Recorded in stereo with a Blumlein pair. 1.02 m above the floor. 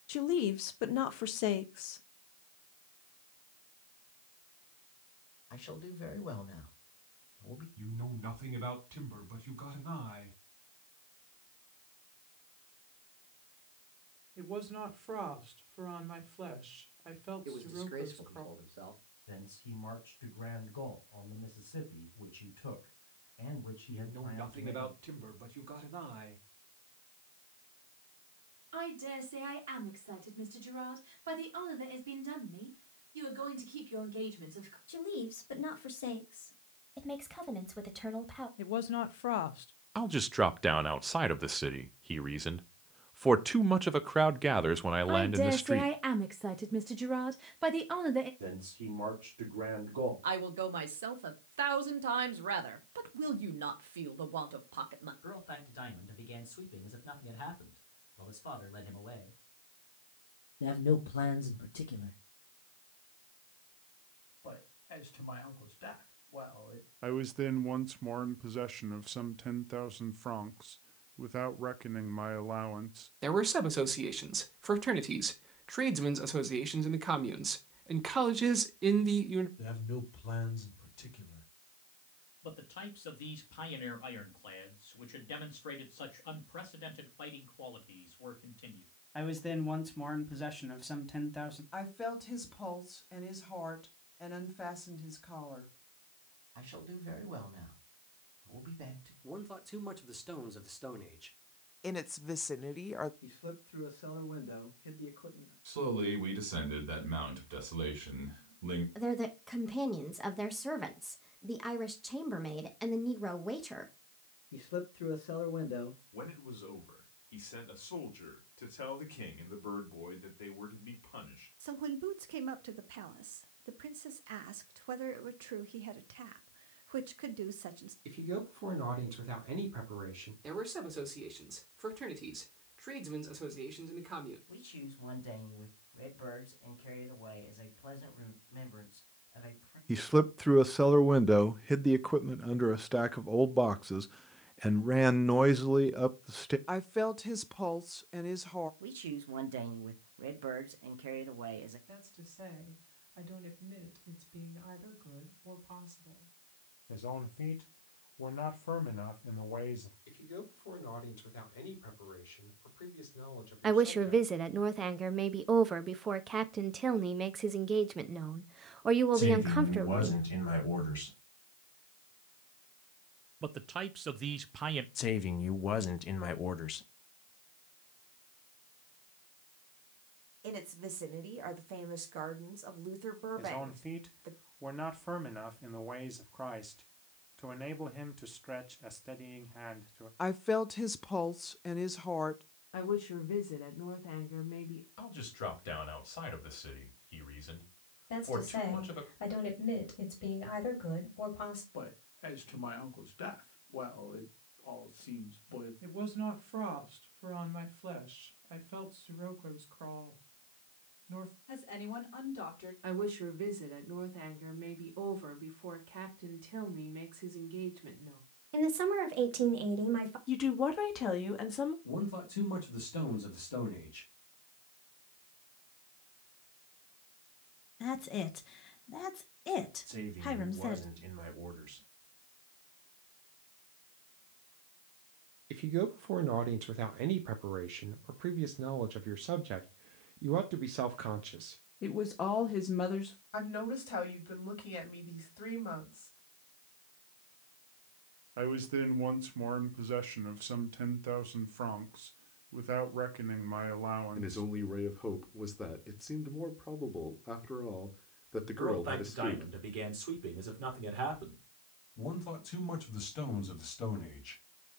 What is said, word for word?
She leaves, but not forsakes. I shall do very well now. I will be... You know nothing about timber, but you got an eye. It was not frost, for on my flesh I felt it was disgraceful, he told himself. Thence he marched to Grand Gulf on the Mississippi, which he took, and which he had known nothing about timber, but you got an eye. I dare say I am excited, Mister Gerard, by the honour that has been done me. You are going to keep your engagement, of course. She leaves, but not forsakes. It makes covenants with eternal power. It was not frost. I'll just drop down outside of the city, he reasoned. For too much of a crowd gathers when I land I in the street. I dare say I am excited, Mister Gerard, by the honour that... Thence he marched to Grand Gulf. I will go myself a thousand times rather. But will you not feel the want of pocket money? Earl thanked Diamond and began sweeping as if nothing had happened, while his father led him away. They have no plans in particular. But as to my uncle's death, well, it... I was then once more in possession of some ten thousand francs, without reckoning my allowance. There were sub-associations, fraternities, tradesmen's associations in the communes, and colleges in the... They have no plans in particular. But the types of these pioneer ironclads, which had demonstrated such unprecedented fighting qualities, were continued. I was then once more in possession of some ten thousand... I felt his pulse and his heart, and unfastened his collar. I shall do very well now. I will be back to... One thought too much of the stones of the Stone Age. In its vicinity are... He slipped through a cellar window, hid the equipment. Slowly we descended that mount of desolation. Link... They're the companions of their servants, the Irish chambermaid and the Negro waiter. He slipped through a cellar window. When it was over, he sent a soldier to tell the king and the bird boy that they were to be punished. So when Boots came up to the palace, the princess asked whether it were true he had a tap, which could do such and such. If you go before an audience without any preparation... There were sub-associations, fraternities, tradesmen's associations in the commune. We choose one dame with red birds and carry it away as a pleasant remembrance of a... He slipped through a cellar window, hid the equipment under a stack of old boxes, and ran noisily up the stairs. I felt his pulse and his heart. We choose one dame with red birds and carry it away as a... That's to say, I don't admit its being either good or possible. His own feet were not firm enough in the ways of... If you go before an audience without any preparation or previous knowledge of... I wish your visit at Northanger may be over before Captain Tilney makes his engagement known, or you will be uncomfortable. It wasn't in my orders. But the types of these pioneers... Saving you wasn't in my orders. In its vicinity are the famous gardens of Luther Burbank. His own feet the... were not firm enough in the ways of Christ to enable him to stretch a steadying hand to... I felt his pulse and his heart. I wish your visit at Northanger may be... I'll just drop down outside of the city, he reasoned. That's or to say, much of a... I don't admit its being either good or possible. But as to my uncle's death, well, it all seems but... It was not frost, for on my flesh I felt Siroco's crawl. North... Has anyone undoctored? I wish your visit at Northanger may be over before Captain Tilney makes his engagement known. In the summer of eighteen eighty, my fa- You do what I tell you, and some... One thought too much of the stones of the Stone Age. That's it. That's it. Saving Hiram said. Wasn't in my orders. If you go before an audience without any preparation or previous knowledge of your subject, you ought to be self-conscious. It was all his mother's... I've noticed how you've been looking at me these three months. I was then once more in possession of some ten thousand francs, without reckoning my allowance. And his only ray of hope was that it seemed more probable, after all, that the girl had escaped. Diamond and began sweeping as if nothing had happened. One thought too much of the stones of the Stone Age.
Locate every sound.
0.1 s a woman speaking: 45° left, 0.8 m
5.5 s a man speaking: 45° left, 2 m
7.8 s a man speaking: 55° right, 3.5 m
14.4 s a woman speaking: 30° right, 1.8 m
17.4 s a man speaking: 65° right, 1.9 m
19.3 s a man speaking: 70° left, 4 m
23.9 s a man speaking: 55° right, 2 m
28.7 s a woman speaking: 70° right, 3 m
34.9 s a woman speaking: 60° left, 1.8 m
37.0 s a woman speaking: straight ahead, 1.8 m
38.6 s a woman speaking: 55° left, 0.8 m
40.0 s a man speaking: 10° right, 0.6 m
45.1 s a woman speaking: 15° right, 0.7 m
48.4 s a man speaking: 60° right, 3 m
50.2 s a woman speaking: 60° right, 1.2 m
55.2 s a man speaking: 60° left, 3 m
60.6 s a man speaking: 65° left, 0.7 m
64.4 s a man speaking: 60° left, 3 m
67.0 s a man speaking: 30° right, 0.5 m
73.2 s a man speaking: 20° right, 1.1 m
79.6 s a man speaking: 50° left, 2 m
82.4 s a man speaking: 60° left, 1.8 m
89.2 s a man speaking: 5° left, 1.7 m
91.7 s a woman speaking: 15° left, 1.7 m
96.5 s a man speaking: 55° right, 3.5 m
99.2 s a man speaking: 5° right, 1.5 m
101.8 s a woman speaking: 15° left, 0.6 m
103.2 s a man speaking: 65° left, 1.7 m
105.7 s a man speaking: 55° right, 3 m
109.0 s a woman speaking: straight ahead, 1.1 m
114.5 s a man speaking: 60° left, 1.3 m
116.1 s a man speaking: 65° left, 2.5 m
121.6 s a woman speaking: 55° right, 0.9 m
128.1 s a man speaking: 50° right, 3 m
130.4 s a man speaking: 25° right, 1.7 m
134.5 s a man speaking: 60° left, 3 m
139.9 s a man speaking: 5° right, 0.6 m
146.7 s a woman speaking: straight ahead, 0.5 m
148.8 s a man speaking: 60° right, 1.1 m
151.9 s a woman speaking: 60° right, 3.5 m
156.9 s a man speaking: 65° left, 0.8 m
160.1 s a man speaking: 60° left, 2.5 m
163.6 s a woman speaking: 20° right, 0.7 m
169.1 s a man speaking: 70° left, 4 m
173.4 s a man speaking: 25° right, 0.6 m
174.9 s a man speaking: 30° left, 0.7 m
180.4 s a woman speaking: 50° right, 1.1 m
183.4 s a man speaking: 5° right, 1.4 m
190.2 s a woman speaking: 10° left, 0.5 m
192.7 s a woman speaking: 55° left, 0.9 m
195.0 s a man speaking: 50° left, 2.5 m
198.1 s a woman speaking: 55° left, 2.5 m
201.7 s a man speaking: 60° left, 1.6 m
205.8 s a woman speaking: 55° right, 1.9 m
211.5 s a woman speaking: 65° left, 2.5 m
212.8 s a woman speaking: 60° right, 2.5 m
218.5 s a woman speaking: 50° right, 1.4 m
220.3 s a woman speaking: 30° left, 1.4 m
221.8 s a man speaking: 65° left, 1.9 m
227.8 s a woman speaking: 30° left, 1.1 m
229.8 s a man speaking: 50° right, 2 m
235.5 s a man speaking: 45° right, 0.8 m
241.8 s a woman speaking: 30° left, 1.0 m
243.3 s a woman speaking: 60° left, 2.5 m
248.4 s a man speaking: 60° right, 1.2 m
254.2 s a man speaking: 10° left, 1.5 m
258.6 s a man speaking: 55° right, 2.5 m
262.0 s a man speaking: 40° left, 2 m